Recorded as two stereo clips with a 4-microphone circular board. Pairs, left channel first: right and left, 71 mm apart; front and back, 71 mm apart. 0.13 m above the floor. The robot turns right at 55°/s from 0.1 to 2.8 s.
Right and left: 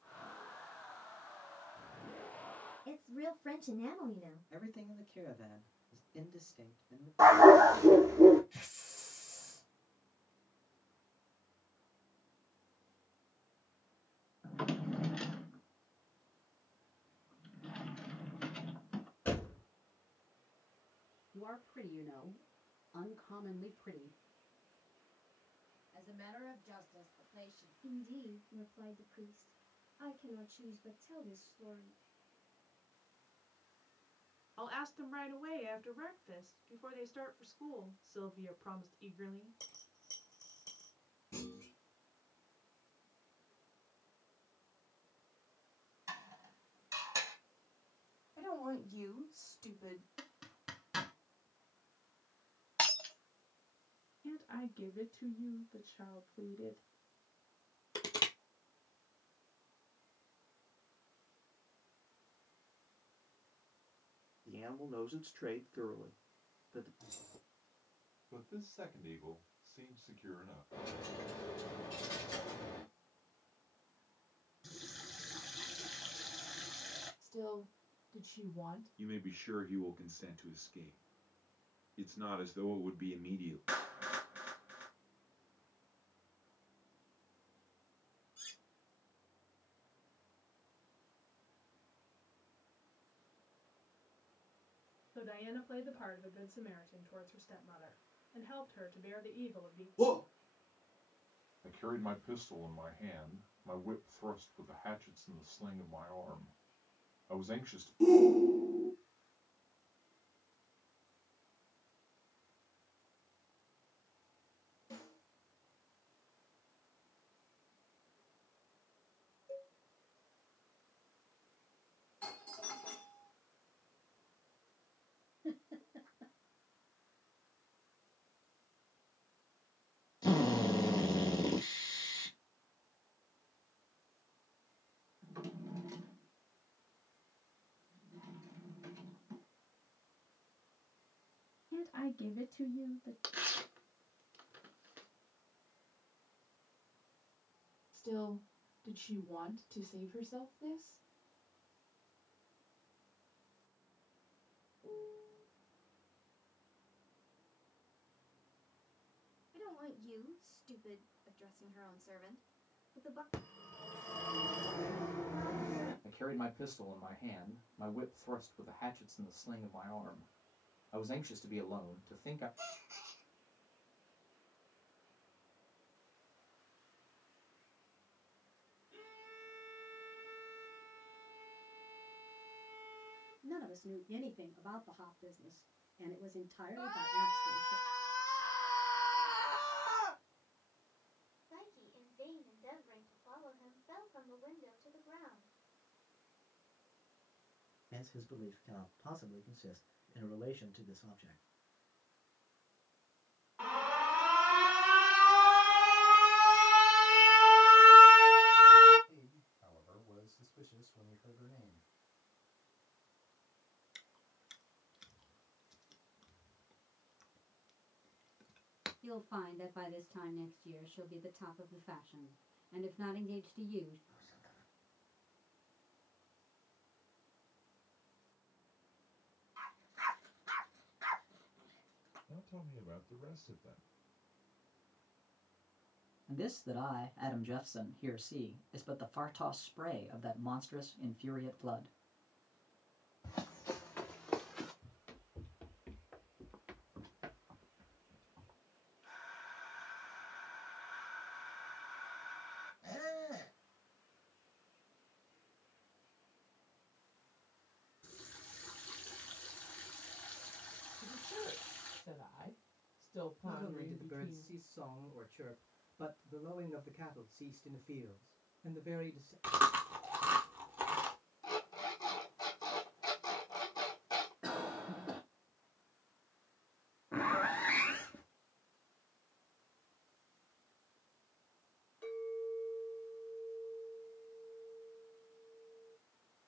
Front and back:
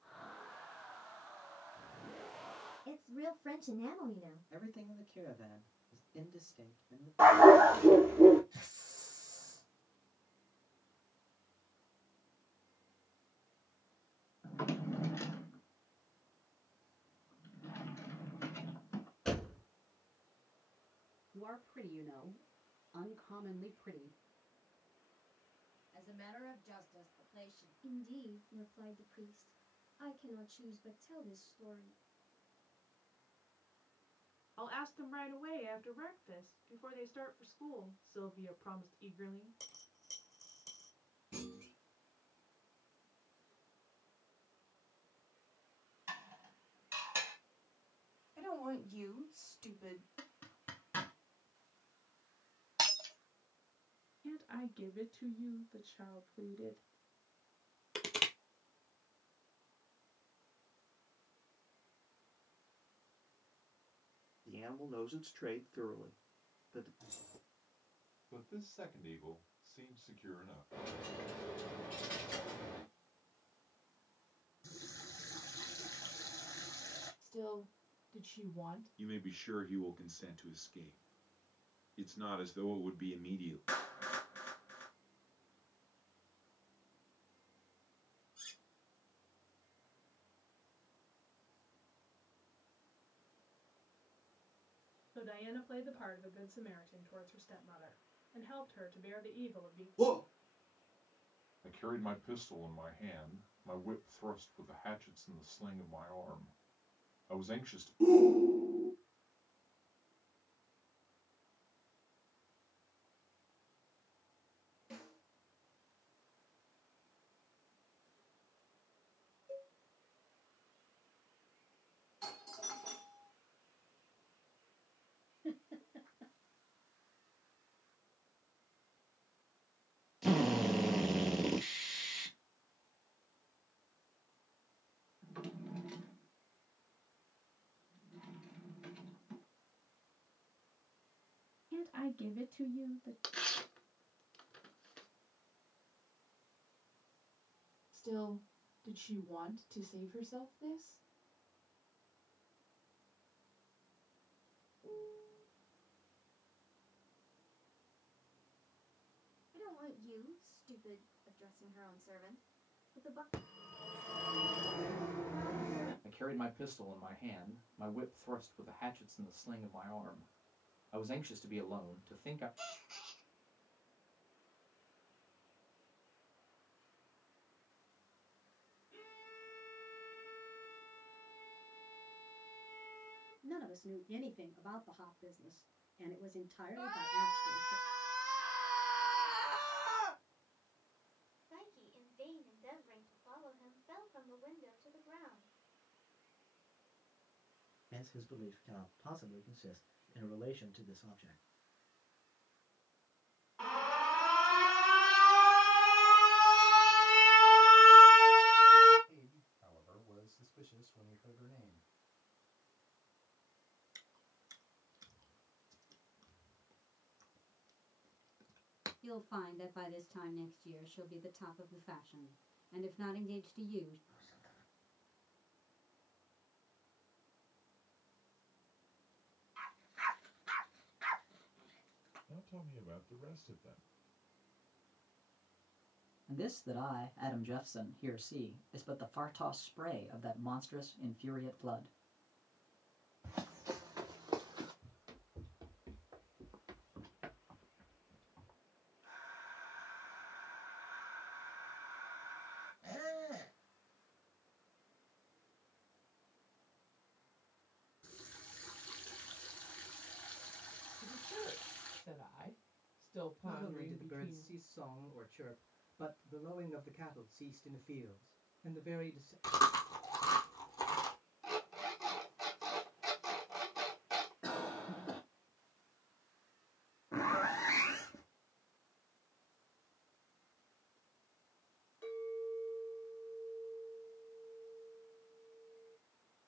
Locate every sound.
2.9 s a woman speaking: 125° right, 1.4 m
4.5 s a man speaking: 145° right, 1.7 m
7.2 s a dog barking: 115° left, 1.4 m
8.5 s a hiss: straight behind, 1.1 m
14.4 s a drawer: 15° right, 0.5 m
19.2 s a door slam: 75° right, 0.8 m
21.3 s a woman speaking: 125° right, 2 m
25.9 s a woman speaking: 80° left, 1.6 m
27.8 s a woman speaking: 80° left, 1.5 m
34.6 s a woman speaking: 5° left, 1.2 m
39.6 s a dropped coin: 90° right, 2.5 m
41.3 s a clunk: 115° right, 2.5 m
46.1 s dishes clattering: 125° left, 1.9 m
48.4 s a woman speaking: 105° right, 3 m
50.2 s a zipper: 15° left, 0.7 m
52.8 s breaking glass: 160° right, 0.8 m
54.2 s a woman speaking: 95° right, 1.8 m
58.0 s crushing: 85° right, 0.6 m
64.5 s a man speaking: 105° left, 1.7 m
67.0 s keys jangling: 110° right, 2.5 m
68.3 s a man speaking: 65° left, 1.6 m
70.7 s a dropped coin: 75° right, 1.5 m
74.6 s a running tap: 5° left, 1.2 m
77.2 s a woman speaking: 75° right, 2.5 m
79.0 s a man speaking: 100° left, 1.2 m
83.7 s a clap: 45° left, 1.5 m
88.4 s cutlery clinking: 60° right, 0.7 m
95.2 s a woman speaking: 70° right, 2 m
100.0 s a shout: 80° right, 1.6 m
101.6 s a man speaking: 65° left, 1.4 m
108.0 s a shout: straight behind, 1.2 m
114.9 s a snare drum: 105° right, 1.6 m
119.5 s a cowbell: 115° right, 2 m
122.2 s a doorbell: 65° right, 1.6 m
125.4 s a giggle: 110° left, 1.4 m
130.2 s a drill: 95° right, 0.9 m
135.2 s a drawer: 105° left, 0.7 m
141.7 s a woman speaking: 120° right, 2.5 m
143.2 s tearing paper: 65° left, 0.7 m
147.9 s a woman speaking: 130° right, 1.9 m
154.8 s a piano: 10° right, 0.9 m
159.5 s a woman speaking: 175° right, 1.3 m
163.3 s a phone ringing: 50° right, 1.0 m
166.0 s a man speaking: 115° right, 2.5 m
172.6 s a gasp: 100° left, 0.6 m
178.9 s a violin: 45° left, 2.0 m
183.4 s a woman speaking: 105° left, 1.6 m
186.8 s a shout: 105° right, 2 m
191.5 s a woman speaking: 110° right, 3 m
197.9 s a man speaking: 65° right, 2.5 m
203.6 s an alarm: 55° left, 1.5 m
209.1 s a man speaking: 110° right, 3 m
213.9 s chewing: 170° left, 0.6 m
219.0 s a woman speaking: 80° left, 1.1 m
224.1 s whispering: 60° right, 2 m
229.6 s a dog barking: 100° left, 0.9 m
232.3 s a man speaking: 115° right, 3 m
236.3 s a man speaking: 145° left, 1.2 m
243.2 s running footsteps: 120° right, 1.0 m; by 244.7 s straight behind, 0.9 m
244.8 s running footsteps: 145° right, 1.3 m; by 248.6 s 75° left, 1.1 m
249.0 s breathing: straight behind, 1.2 m
252.8 s a squeak: 115° right, 2.5 m
258.0 s a running tap: 50° right, 0.8 m
261.0 s a woman speaking: 75° right, 3 m
263.4 s a man speaking: 115° left, 2 m
269.4 s chewing: 30° left, 0.7 m
271.4 s an alarm clock: 90° right, 2.5 m
274.4 s a cough: 45° left, 1.1 m
277.1 s a zipper: 30° right, 0.6 m
282.0 s a clink: 45° right, 1.2 m